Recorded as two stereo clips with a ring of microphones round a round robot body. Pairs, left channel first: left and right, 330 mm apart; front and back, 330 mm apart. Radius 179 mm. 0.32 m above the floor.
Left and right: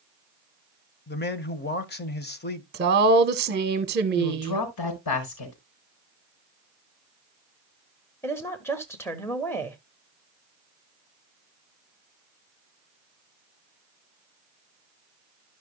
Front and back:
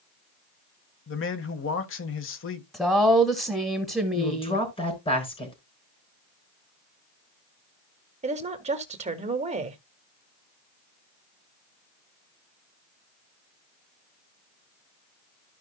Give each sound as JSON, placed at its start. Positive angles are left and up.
{"t": 1.1, "sound": "a man speaking", "azimuth_deg": 40, "distance_m": 1.3}
{"t": 2.7, "sound": "a woman speaking", "azimuth_deg": -90, "distance_m": 1.0}
{"t": 4.2, "sound": "a woman speaking", "azimuth_deg": 75, "distance_m": 4.5}
{"t": 8.2, "sound": "a woman speaking", "azimuth_deg": 160, "distance_m": 1.3}